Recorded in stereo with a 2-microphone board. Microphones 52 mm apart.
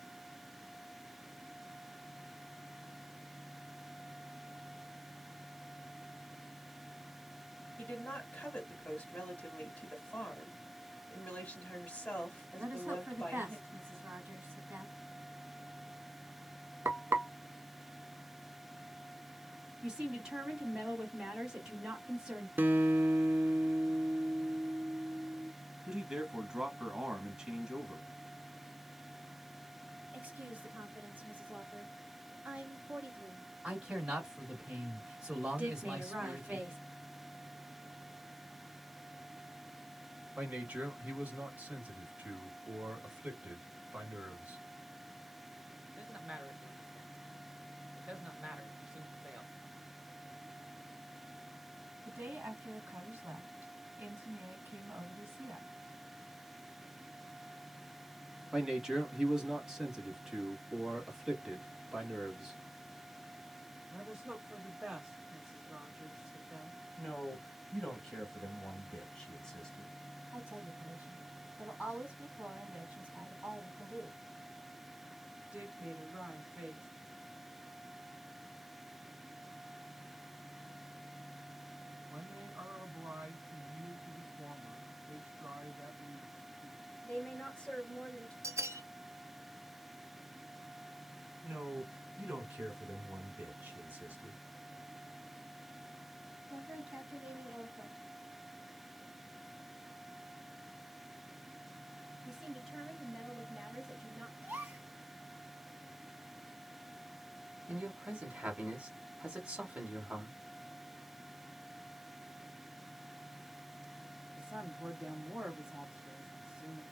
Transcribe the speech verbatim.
He did not covet the coast relatively to the farm, in relation to herself as Let us hope for the best, Missus Rogers. Sit down. You seem determined to meddle with matters that do not concern you. Could he therefore drop her arm and change over? Excuse the confidence, Missus Walker. I'm forty-three. I care not for the pain, so long Dick as my spirit... Face. By nature, he was not sensitive to or afflicted by nerves. It does not matter. It does not matter. It seems to fail. The day after the Carters left, Antoinette came over to see them. By nature, he was not sensitive to or afflicted by nerves. Let us hope for the best, Missus Rogers said. No, you don't care for them one bit, she insisted. I tell you, Commissioner, it'll always be Cora and Rich in spite of all we can do. Dick made a wry face. When they are obliged to yield to the former, they strive at least. They may not serve more than two. No, you don't care for them one bit, she insisted. Never a captivating elephant. You seem determined to meddle with matters that do not... In your present happiness, has it softened your heart? The sun poured down more of his obstacles soon.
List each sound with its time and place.
7.8 s a woman speaking: 25° left (ahead or behind), 1.3 m
12.6 s a woman speaking: 35° right (ahead or behind), 1.7 m
16.9 s frying: 50° right (ahead or behind), 0.6 m
19.8 s a woman speaking: 15° right (ahead or behind), 1.9 m
22.6 s a guitar: 40° right (ahead or behind), 0.5 m
25.9 s a man speaking: 10° right (ahead or behind), 1.1 m
30.1 s a woman speaking: 30° right (ahead or behind), 1.2 m
33.6 s a man speaking: 15° right (ahead or behind), 1.8 m
35.6 s a woman speaking: 35° right (ahead or behind), 1.8 m
40.4 s a man speaking: 35° right (ahead or behind), 1.6 m
46.0 s a man speaking: 15° right (ahead or behind), 1.0 m
52.0 s a woman speaking: 35° right (ahead or behind), 1.9 m
58.5 s a man speaking: 10° right (ahead or behind), 1.2 m
63.9 s a woman speaking: 10° right (ahead or behind), 1.8 m
67.0 s a man speaking: 15° left (ahead or behind), 1.0 m
70.3 s a woman speaking: 30° right (ahead or behind), 2.0 m
75.5 s a woman speaking: 25° right (ahead or behind), 1.7 m
82.1 s a man speaking: 35° right (ahead or behind), 2.0 m
87.0 s a woman speaking: 20° left (ahead or behind), 2 m
88.4 s a bell: 60° right (ahead or behind), 0.5 m
91.4 s a man speaking: 35° right (ahead or behind), 1.8 m
96.5 s a woman speaking: 25° right (ahead or behind), 1.6 m
102.2 s a woman speaking: 5° right (ahead or behind), 1.0 m
104.4 s a gasp: 30° right (ahead or behind), 2 m
107.7 s a man speaking: 25° right (ahead or behind), 1.1 m
114.4 s a woman speaking: 20° right (ahead or behind), 1.4 m